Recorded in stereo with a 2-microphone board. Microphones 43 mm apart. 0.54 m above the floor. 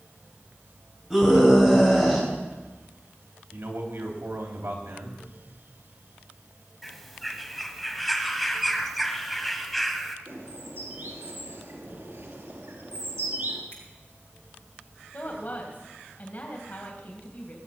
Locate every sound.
1.1 s a scream: 10° right (ahead or behind), 4 m
3.5 s a man speaking: 75° right (ahead or behind), 3.5 m
6.8 s a bird: centre (ahead or behind), 1.4 m
10.3 s a bird: 90° right, 3.5 m
13.7 s a finger snap: 30° left (ahead or behind), 8 m
15.1 s a woman speaking: 40° left (ahead or behind), 2.5 m